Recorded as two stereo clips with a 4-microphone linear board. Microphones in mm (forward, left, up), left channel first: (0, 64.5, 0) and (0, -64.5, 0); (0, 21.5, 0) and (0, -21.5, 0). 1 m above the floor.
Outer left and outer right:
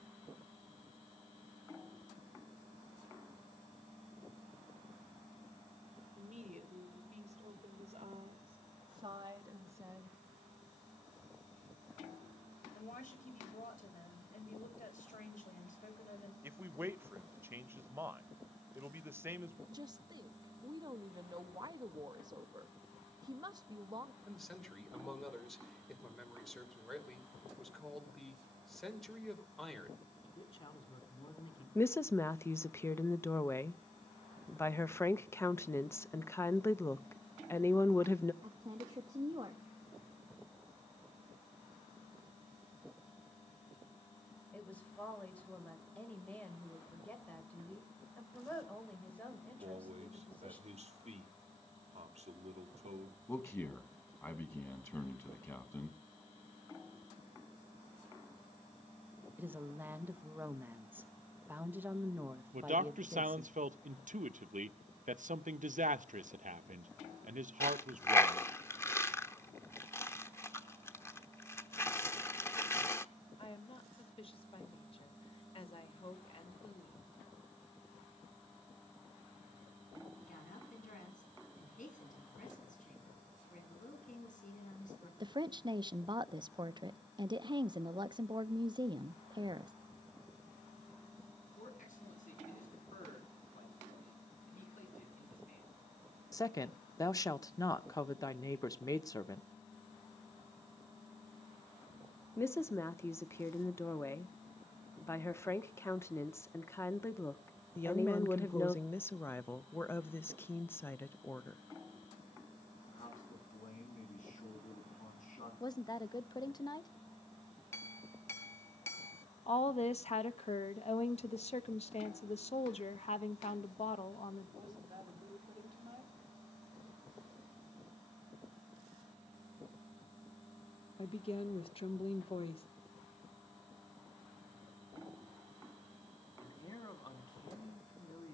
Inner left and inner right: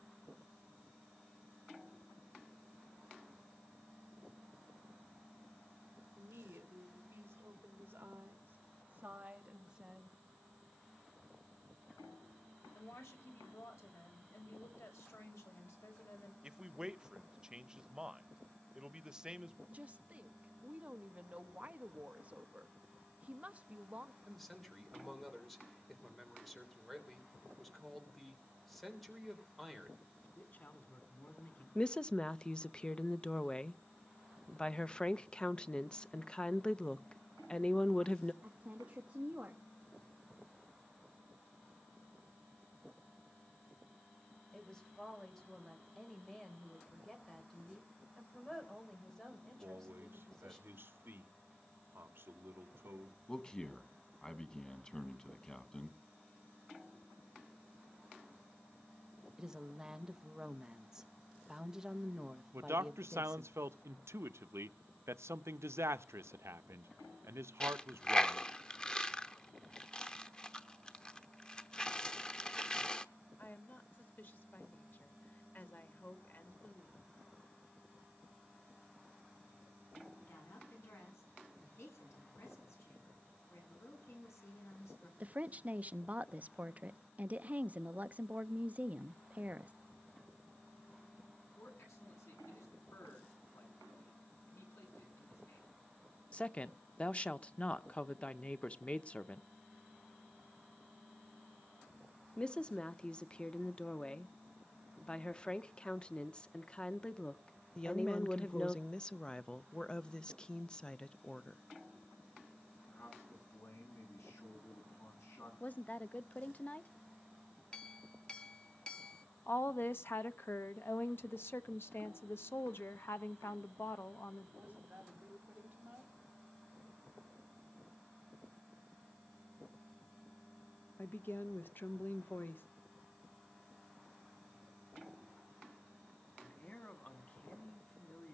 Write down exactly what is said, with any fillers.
Immediately, the beast opened his eyes, sighed, and said, "And why should he be brought to them, and be looked at strangely and spoken of in..." If we wait for him to change his mind, it'll be the same as... Just think, we don't even know why the war is over. He must be long... One century, among others, if my memory serves me rightly, was called the Century of Iron. Missus Matthews appeared in the doorway. By her frank countenance and kindly look, anyone would have known... I've planned a trip to New York. It was folly to elect any man who would forget that duty and promote only his own interests through the position. At his feet hops a little toad. Look here, I began, turning to the captain. It is a land of romance, founded on the north. Well, Doctor Silence felt intuitively that something disastrous had happened, and his heart was wrung. I am not suspicious by nature, as I hope and believe. He got up and dressed, and hastened to the presence chamber, where the little king was seated on his throne. The French nation bought this portrait, and it hangs in the Luxembourg Museum, Paris. Your Excellency, it is preferred, like clay, to be placed in his hand. Second, thou shalt not covet thy neighbor's maidservant. Missus Matthews appeared in the doorway. By her frank countenance and kindly look, the young men would have known this arrival were of this keen-sighted order. Perhaps the flame may be shouldered upon shot. Wasn't that a good pudding tonight? All this had occurred owing to the circumstance of the soldier having found the bottle on the... Wasn't that a good pudding tonight? I began with trembling voice. An air of uncanny familiarity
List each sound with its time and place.
6.2 s a woman speaking: 65° right (ahead or behind), 4 m; by 10.2 s 10° right (ahead or behind), 1.6 m
12.8 s a woman speaking: 80° left, 6 m
16.4 s a man speaking: 20° right (ahead or behind), 0.7 m
19.7 s a woman speaking: 30° right (ahead or behind), 1.0 m
24.2 s a man speaking: centre (ahead or behind), 3.5 m
30.2 s a man speaking: 45° left (ahead or behind), 2.5 m
31.8 s a woman speaking: 20° left (ahead or behind), 0.6 m
38.4 s a woman speaking: 30° right (ahead or behind), 1.7 m
44.5 s a woman speaking: 10° left (ahead or behind), 4.5 m
49.6 s a man speaking: 55° right (ahead or behind), 2 m
53.3 s a man speaking: 20° left (ahead or behind), 1.4 m
59.4 s a woman speaking: 15° right (ahead or behind), 1.0 m
62.5 s a man speaking: 80° right, 0.7 m
67.6 s a dropped coin: 20° left (ahead or behind), 0.8 m
73.4 s a woman speaking: 45° left (ahead or behind), 1.5 m
80.2 s a woman speaking: 80° left, 8.5 m
85.2 s a woman speaking: 35° right (ahead or behind), 0.6 m
91.6 s a man speaking: 85° left, 9 m
96.3 s a woman speaking: 25° left (ahead or behind), 0.8 m
102.4 s a woman speaking: 20° left (ahead or behind), 0.7 m
107.8 s a woman speaking: 20° left (ahead or behind), 0.6 m
112.9 s a man speaking: 90° left, 9 m
115.6 s a woman speaking: 35° left (ahead or behind), 0.7 m
117.7 s a clink: 20° left (ahead or behind), 0.9 m
119.5 s a woman speaking: 55° left (ahead or behind), 0.8 m
124.6 s a woman speaking: 35° right (ahead or behind), 5.5 m
131.0 s a woman speaking: 45° left (ahead or behind), 0.9 m
136.4 s a man speaking: 35° left (ahead or behind), 1.6 m